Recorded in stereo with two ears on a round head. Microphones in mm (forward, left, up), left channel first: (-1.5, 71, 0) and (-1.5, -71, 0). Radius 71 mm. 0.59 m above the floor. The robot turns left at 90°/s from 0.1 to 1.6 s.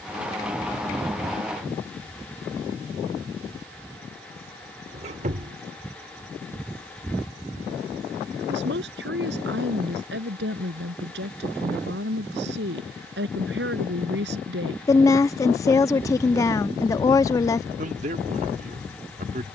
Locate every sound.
4.9 s a squeak: 45° right (ahead or behind)
8.5 s a woman speaking: 80° right
14.9 s a woman speaking: 20° left (ahead or behind)
17.8 s a man speaking: 50° right (ahead or behind)